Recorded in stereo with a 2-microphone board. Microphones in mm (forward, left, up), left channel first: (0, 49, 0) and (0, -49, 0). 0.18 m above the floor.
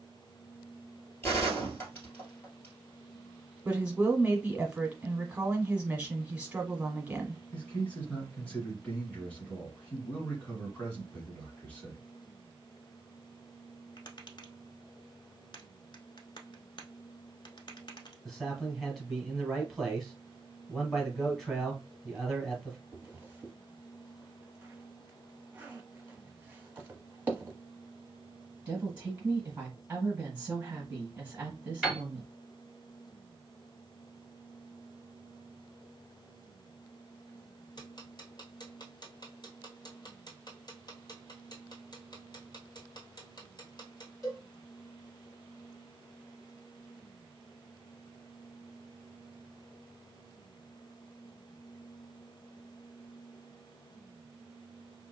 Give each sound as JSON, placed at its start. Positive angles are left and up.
{"t": 1.2, "sound": "a gunshot", "side_deg": 25, "distance_m": 1.6}
{"t": 3.6, "sound": "a woman speaking", "side_deg": -15, "distance_m": 1.2}
{"t": 7.5, "sound": "a man speaking", "side_deg": 15, "distance_m": 1.2}
{"t": 14.0, "sound": "tapping", "side_deg": 55, "distance_m": 0.8}
{"t": 18.2, "sound": "a man speaking", "side_deg": 0, "distance_m": 1.3}
{"t": 22.9, "sound": "a zipper", "side_deg": -20, "distance_m": 0.9}
{"t": 28.6, "sound": "a woman speaking", "side_deg": -20, "distance_m": 1.3}
{"t": 31.8, "sound": "a piano", "side_deg": -5, "distance_m": 1.7}
{"t": 37.8, "sound": "ticking", "side_deg": 45, "distance_m": 1.3}
{"t": 44.2, "sound": "a cowbell", "side_deg": 35, "distance_m": 1.8}